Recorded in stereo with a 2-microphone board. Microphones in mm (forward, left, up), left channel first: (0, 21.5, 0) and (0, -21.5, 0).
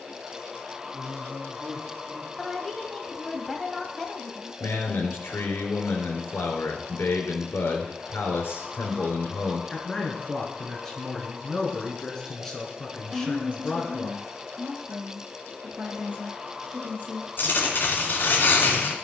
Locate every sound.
0.9 s a man speaking: 40° right (ahead or behind), 4.5 m
2.4 s a woman speaking: centre (ahead or behind), 1.0 m
4.6 s a man speaking: 70° left (ahead or behind), 3 m
9.7 s a man speaking: 10° left (ahead or behind), 3 m
13.1 s a woman speaking: 35° right (ahead or behind), 1.9 m
17.4 s tearing paper: 50° left (ahead or behind), 2.5 m